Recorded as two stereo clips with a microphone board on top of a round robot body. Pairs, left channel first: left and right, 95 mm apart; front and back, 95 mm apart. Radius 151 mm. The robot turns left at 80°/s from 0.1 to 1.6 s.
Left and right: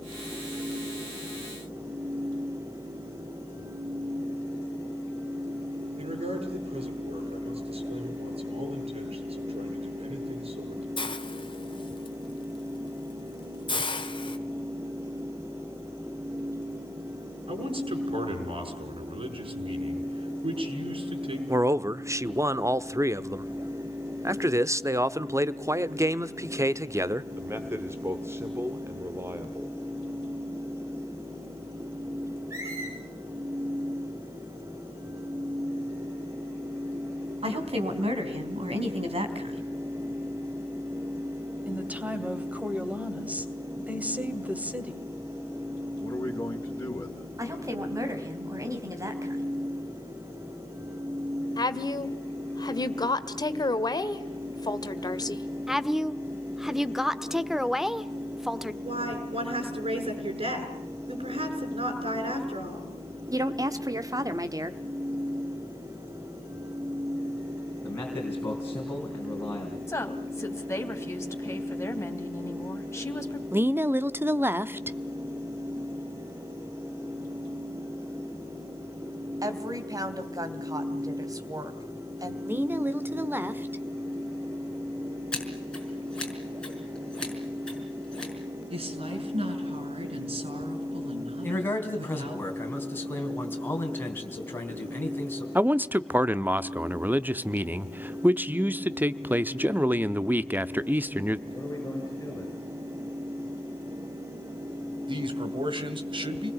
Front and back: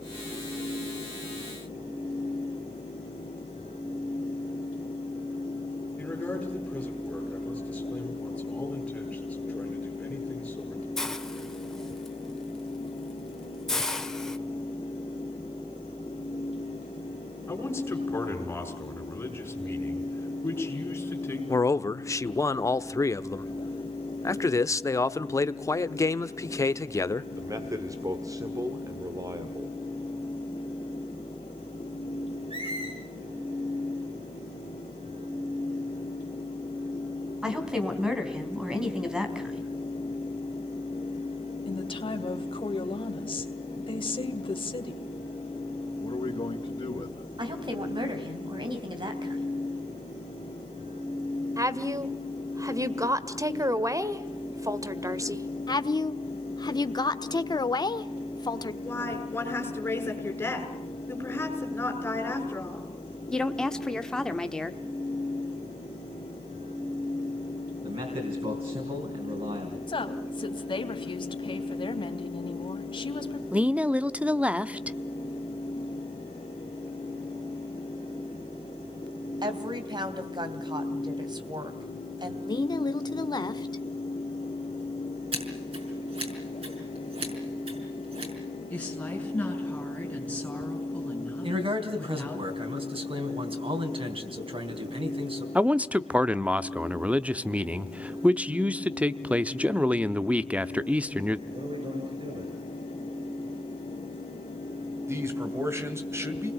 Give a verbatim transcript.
In regard to the present work, I must disclaim at once all intentions of trying to do anything similar to it. I once took part in Moscow in a religious meeting which used to take... Moreover, she won all three of them. After this, they often played a quiet game of piquet together. The method is both simple and reliable. I hope they won't murder him or anything of that kind. In the time of Coriolanus, they saved the city. What are we going to do with it? I hope they won't murder him or anything of that kind. Have you... have you got to take her away? Faltered Darcy. Have you... have you got to take her away? Faltered... Why, one has to raise up your dead, who perhaps have not died after all. You don't ask for your father, my dear. The method is both simple and reliable. So, since they refused to pay for their mending anymore, she was... Lean a little to the left. Every pound of gun cotton did its work. And lean a little to the left. Is life not hard and sorrowful enough? In regard to the present work, I must disclaim at once all intentions of trying to do anything so... I once took part in Moscow in a religious meeting, which used to take place generally in the week after Easter near... These proportions should be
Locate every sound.
6.0 s a man speaking: 80° right, 9 m
11.0 s a hiss: 85° left, 1.8 m
17.5 s a man speaking: 65° right, 6.5 m
21.5 s a man speaking: 45° right, 1.1 m
27.4 s a man speaking: 145° right, 2 m
32.5 s a squeak: 150° right, 8 m
37.4 s a woman speaking: 100° right, 3.5 m
41.7 s a woman speaking: 15° right, 3 m
46.0 s a man speaking: 30° left, 3 m
47.4 s a woman speaking: 145° right, 4 m
51.6 s a woman speaking: 130° left, 1.8 m
55.7 s a woman speaking: 5° right, 1.5 m
58.9 s a woman speaking: 70° right, 7 m
63.3 s a woman speaking: 80° right, 1.2 m
67.8 s a man speaking: 155° left, 4 m
69.9 s a woman speaking: 30° left, 3 m
73.5 s a woman speaking: 120° right, 0.9 m
79.4 s a woman speaking: 140° right, 2.5 m
82.5 s a woman speaking: 25° right, 1.2 m
85.3 s scissors: 170° left, 5.5 m
88.7 s a woman speaking: 75° right, 6.5 m
91.4 s a man speaking: 160° left, 4 m
95.5 s a man speaking: 125° right, 0.8 m
101.5 s a man speaking: 155° left, 6 m
105.1 s a man speaking: 120° right, 2.5 m